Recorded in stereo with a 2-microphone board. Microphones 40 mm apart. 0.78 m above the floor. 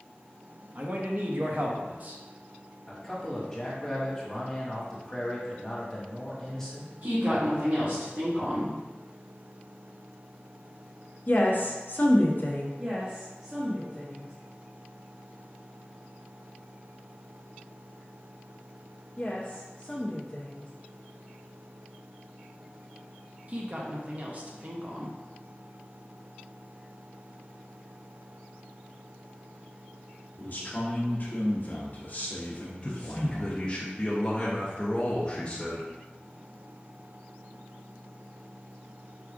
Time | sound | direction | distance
0.8 | a man speaking | 45° right (ahead or behind) | 0.7 m
2.9 | a man speaking | 15° left (ahead or behind) | 1.1 m
7.0 | a woman speaking | 60° right (ahead or behind) | 1.8 m
11.3 | a woman speaking | 50° left (ahead or behind) | 0.7 m
12.8 | a woman speaking | 25° right (ahead or behind) | 0.7 m
19.2 | a woman speaking | 30° left (ahead or behind) | 0.5 m
23.5 | a woman speaking | 35° right (ahead or behind) | 0.6 m
30.4 | a man speaking | 50° left (ahead or behind) | 1.1 m
32.8 | a man speaking | 25° left (ahead or behind) | 0.6 m